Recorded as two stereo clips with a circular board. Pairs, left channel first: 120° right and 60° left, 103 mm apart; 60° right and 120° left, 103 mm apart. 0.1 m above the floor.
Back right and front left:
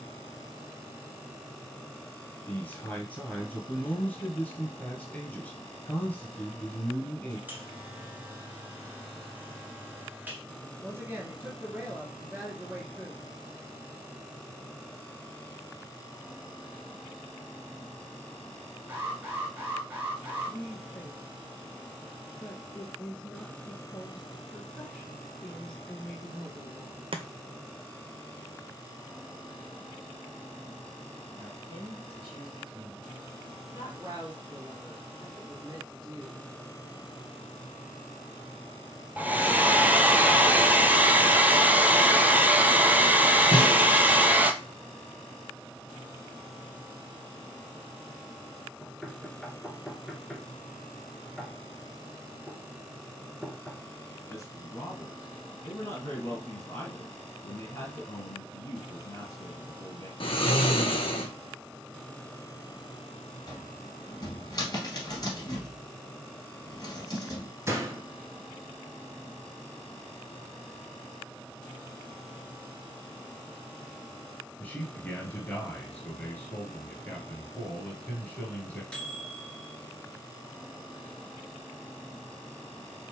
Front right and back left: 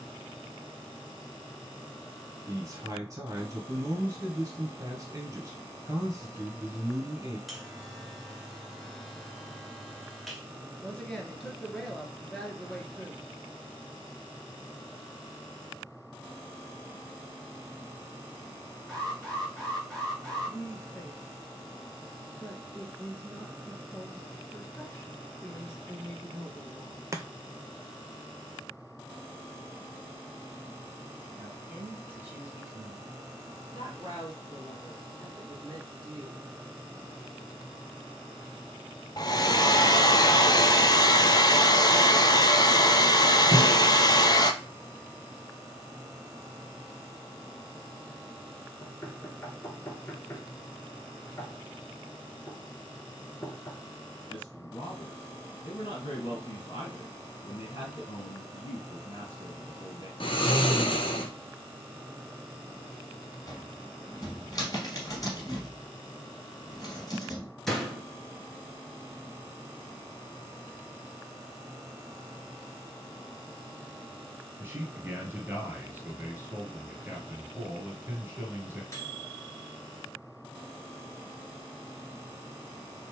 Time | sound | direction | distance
2.5 | a man speaking | 170° left | 1.4 m
7.5 | a buzzer | 30° left | 1.4 m
10.8 | a man speaking | 15° left | 1.6 m
18.9 | an alarm | 10° left | 1.8 m
20.4 | a woman speaking | 50° right | 1.6 m
27.1 | chopping | 65° left | 0.5 m
31.4 | a man speaking | 50° left | 1.9 m
33.7 | a woman speaking | 90° left | 2 m
39.2 | a hair dryer | 15° right | 0.5 m
43.5 | a snare drum | 30° right | 1.6 m
48.8 | knocking | 35° right | 1.0 m
54.3 | a man speaking | 65° right | 2.5 m
60.2 | snoring | 95° right | 0.8 m
63.5 | a cupboard door | 90° right | 2 m
67.7 | a door slam | 25° left | 1.2 m
74.6 | a man speaking | 175° left | 1.7 m
78.9 | a microwave | 50° right | 1.5 m